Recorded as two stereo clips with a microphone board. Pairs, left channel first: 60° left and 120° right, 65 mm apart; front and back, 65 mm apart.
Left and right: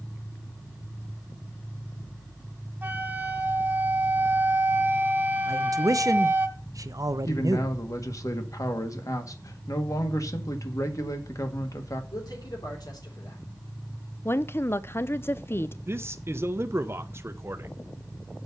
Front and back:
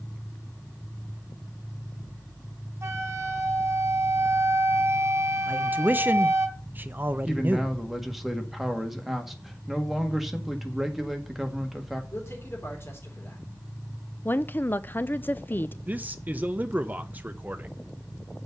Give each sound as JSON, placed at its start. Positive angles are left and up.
{"t": 2.8, "sound": "a flute", "azimuth_deg": -170, "distance_m": 1.4}
{"t": 5.5, "sound": "a man speaking", "azimuth_deg": -125, "distance_m": 0.7}
{"t": 7.3, "sound": "a man speaking", "azimuth_deg": 95, "distance_m": 1.7}
{"t": 12.1, "sound": "a man speaking", "azimuth_deg": 50, "distance_m": 4.0}
{"t": 14.2, "sound": "a woman speaking", "azimuth_deg": 40, "distance_m": 0.5}
{"t": 15.9, "sound": "a man speaking", "azimuth_deg": -130, "distance_m": 0.7}